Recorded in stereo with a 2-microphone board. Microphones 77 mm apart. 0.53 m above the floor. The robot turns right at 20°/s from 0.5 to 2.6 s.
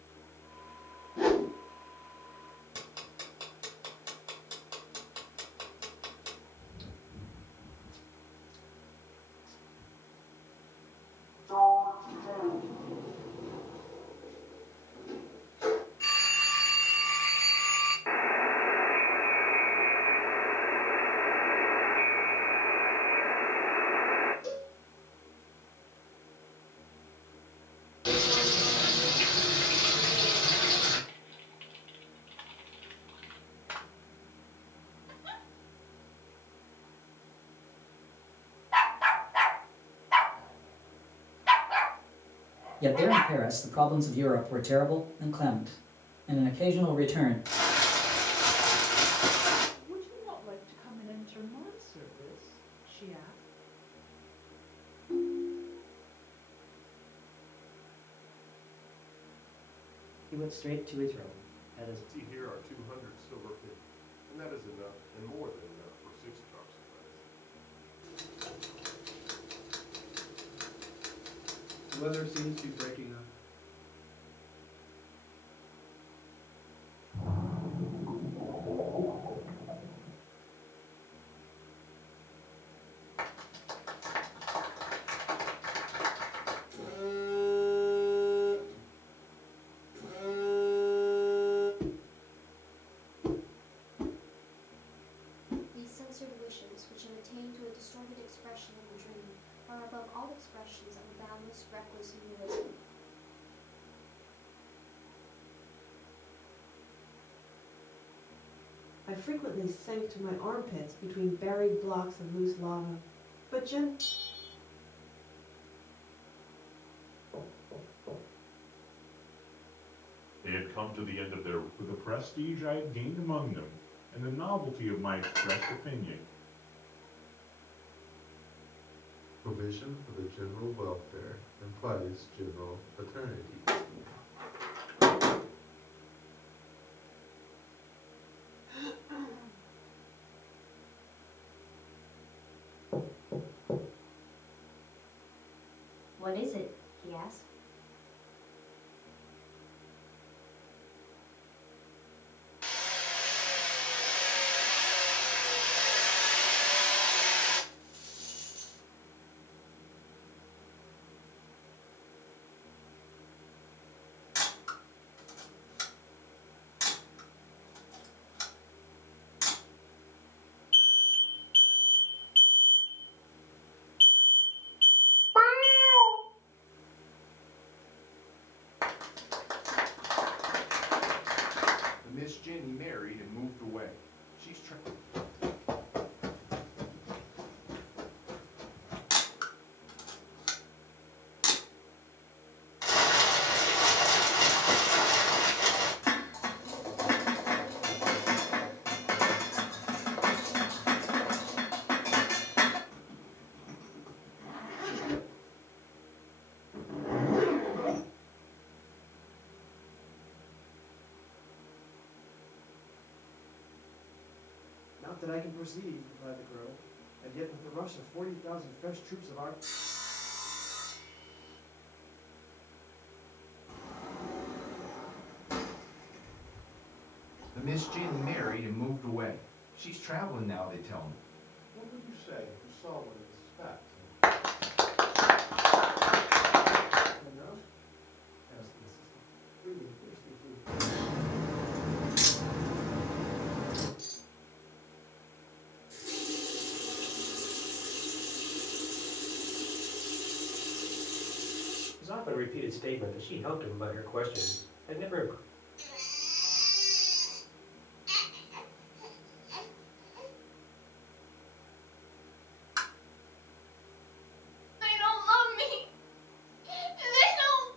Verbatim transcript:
Yet there in Paris, the problems of Europe were terrible and clement, and an occasional return. Would you not like to come and enter my service? She asked. He went straight to his room. At his See, here are two hundred silver pigeons, and that is enough, and more than enough, for six drops of medicine. The weather seems to be breaking up. Censored wishes, which have attained to a distorted expression in the dream, are above all expressions of a boundless, reckless nihilism. I frequently sank to my armpits between buried blocks of loose lava, but Jen... They had come to the end of their... with the prestige I had gained among them, and the novelty of my expressed opinion. Provision for the general welfare implies general fraternity. What is it? He asked. Miss Jenny married and moved away. She's trying. Not that I can perceive, replied the colonel, and yet with the rush of forty thousand fresh troops of our... The Miss Jenny married and moved away. She's traveling now, they tell me. What would you say if you saw one of Missus Fact? General? Asked the assistant, breathing fiercely through his... His often repeated statement that she helped him by her questions had never improved. They don't love me. They don't.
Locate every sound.
1.2 s a whoosh: 10° left (ahead or behind), 1.3 m; by 1.5 s 15° left (ahead or behind), 1.3 m
2.8 s ticking: 70° right (ahead or behind), 1.4 m
6.6 s chewing: 80° right, 1.3 m
11.5 s a sliding door: 45° left (ahead or behind), 1.2 m
16.0 s a phone ringing: 40° left (ahead or behind), 0.7 m
18.1 s a buzzer: 30° left (ahead or behind), 0.6 m
24.4 s a cowbell: 45° left (ahead or behind), 1.0 m
28.1 s frying: 75° left (ahead or behind), 1.3 m
31.1 s typing on a keyboard: 20° right (ahead or behind), 0.6 m
35.1 s a giggle: 65° right (ahead or behind), 1.0 m
38.7 s a dog barking: centre (ahead or behind), 0.9 m
42.8 s a man speaking: 40° right (ahead or behind), 1.5 m
47.5 s crumpling: 50° left (ahead or behind), 2.0 m
49.8 s a woman speaking: 25° right (ahead or behind), 0.7 m
55.1 s a ringtone: 35° right (ahead or behind), 1.7 m
60.3 s a man speaking: 20° right (ahead or behind), 0.7 m
62.1 s a man speaking: centre (ahead or behind), 0.9 m
68.0 s ticking: 15° right (ahead or behind), 0.8 m
71.9 s a man speaking: 20° left (ahead or behind), 0.8 m
77.1 s a splash: 75° right (ahead or behind), 1.1 m
83.2 s a clap: 60° left (ahead or behind), 1.7 m
86.7 s a phone buzzing: 35° right (ahead or behind), 1.3 m
91.8 s a whoosh: 10° right (ahead or behind), 0.6 m
95.7 s a woman speaking: 40° right (ahead or behind), 0.9 m
102.4 s a whoosh: 85° right, 0.7 m
109.1 s a woman speaking: 60° left (ahead or behind), 1.8 m
114.0 s a bell: 45° left (ahead or behind), 0.7 m
117.3 s knocking: 45° right (ahead or behind), 1.4 m
120.4 s a man speaking: 50° right (ahead or behind), 1.3 m
121.8 s a man speaking: 50° left (ahead or behind), 2 m
125.2 s dishes clattering: 55° left (ahead or behind), 1.7 m
129.4 s a man speaking: 45° right (ahead or behind), 1.8 m
133.7 s a door slam: 50° right (ahead or behind), 0.6 m
138.7 s throat clearing: 50° right (ahead or behind), 0.7 m
142.9 s knocking: 20° left (ahead or behind), 0.8 m
146.2 s a woman speaking: 40° left (ahead or behind), 1.9 m
152.6 s hammering: 15° left (ahead or behind), 0.6 m
157.7 s a rattle: 85° right, 1.2 m
164.3 s a camera shutter: 45° left (ahead or behind), 2 m
170.7 s an alarm: 20° left (ahead or behind), 1.6 m
175.3 s a cat meowing: 5° right (ahead or behind), 0.7 m
178.8 s a clap: 50° right (ahead or behind), 0.9 m
182.0 s a man speaking: 35° left (ahead or behind), 0.8 m
184.8 s running footsteps: 5° left (ahead or behind), 1.1 m; by 189.0 s 45° left (ahead or behind), 1.5 m
189.1 s a camera shutter: 70° left (ahead or behind), 0.6 m
192.8 s crumpling: 50° left (ahead or behind), 1.9 m
196.0 s dishes clattering: 35° left (ahead or behind), 0.7 m
202.9 s a zipper: 40° left (ahead or behind), 1.4 m
215.0 s a man speaking: 35° left (ahead or behind), 1.0 m
219.6 s sawing: 45° left (ahead or behind), 2 m
223.7 s a sliding door: 30° left (ahead or behind), 0.7 m
227.5 s a man speaking: 35° left (ahead or behind), 1.9 m
231.7 s a man speaking: 45° left (ahead or behind), 1.4 m
234.2 s a clap: 25° right (ahead or behind), 0.6 m
237.2 s a man speaking: 45° left (ahead or behind), 1.4 m
240.7 s a crack: 35° right (ahead or behind), 1.7 m
244.0 s cutlery clinking: 65° right (ahead or behind), 1.5 m
245.9 s a running tap: 40° right (ahead or behind), 1.4 m
252.0 s a man speaking: 40° left (ahead or behind), 1.6 m
254.3 s cutlery clinking: 35° left (ahead or behind), 0.9 m
255.8 s a baby crying: 50° right (ahead or behind), 1.6 m
262.8 s tapping: 55° right (ahead or behind), 1.1 m
264.8 s crying: 50° left (ahead or behind), 1.5 m